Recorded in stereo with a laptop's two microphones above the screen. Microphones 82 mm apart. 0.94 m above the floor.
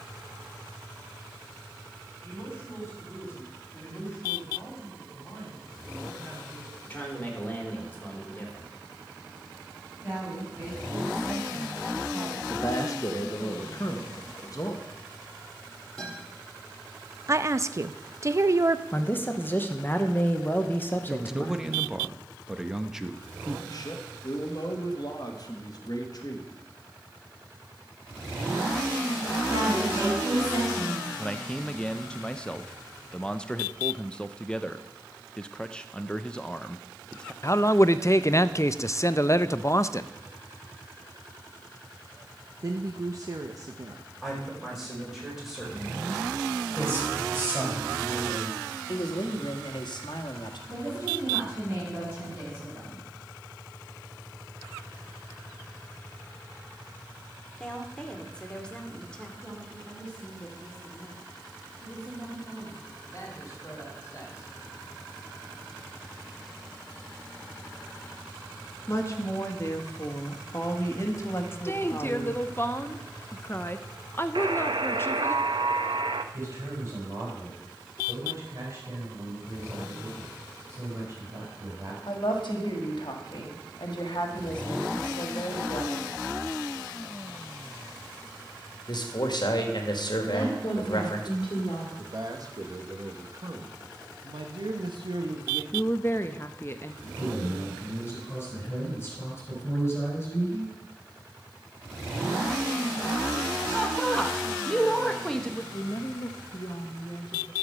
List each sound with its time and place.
2.2 s a man speaking: 30° left (ahead or behind), 3.5 m
6.8 s a man speaking: 20° left (ahead or behind), 3.5 m
10.0 s a woman speaking: 20° right (ahead or behind), 5.5 m
12.5 s a man speaking: 45° left (ahead or behind), 1.2 m
16.0 s a guitar: 5° left (ahead or behind), 7 m
17.3 s a woman speaking: 35° right (ahead or behind), 0.6 m
18.9 s a man speaking: 25° left (ahead or behind), 1.0 m
21.1 s a man speaking: 5° right (ahead or behind), 0.9 m
23.6 s a man speaking: 50° left (ahead or behind), 1.3 m
29.5 s a woman speaking: 45° right (ahead or behind), 4 m
31.2 s a man speaking: 10° left (ahead or behind), 0.6 m
37.4 s a man speaking: 40° left (ahead or behind), 0.5 m
42.6 s a woman speaking: 45° right (ahead or behind), 0.6 m
44.2 s a man speaking: centre (ahead or behind), 5.5 m
46.7 s a man speaking: 25° right (ahead or behind), 4.5 m
48.9 s a man speaking: 65° left (ahead or behind), 1.5 m
50.7 s a woman speaking: 15° right (ahead or behind), 7 m
57.6 s a woman speaking: 10° left (ahead or behind), 2 m
59.4 s a woman speaking: 25° left (ahead or behind), 2.5 m
63.0 s a man speaking: 30° left (ahead or behind), 3 m
68.9 s a woman speaking: 35° left (ahead or behind), 1.8 m
71.5 s a woman speaking: 30° left (ahead or behind), 0.6 m
74.3 s a buzzer: 75° right (ahead or behind), 0.7 m
76.3 s a man speaking: 35° right (ahead or behind), 4.5 m
82.1 s a woman speaking: 65° left (ahead or behind), 1.8 m
88.9 s a man speaking: 60° left (ahead or behind), 1.8 m
90.3 s a woman speaking: 60° left (ahead or behind), 1.7 m
92.0 s a man speaking: 50° right (ahead or behind), 1.5 m
94.2 s a man speaking: 65° right (ahead or behind), 1.2 m
95.7 s a woman speaking: 30° left (ahead or behind), 0.7 m
97.0 s a man speaking: 25° left (ahead or behind), 3.5 m
103.7 s a woman speaking: 5° left (ahead or behind), 0.8 m
105.7 s a woman speaking: 60° left (ahead or behind), 1.2 m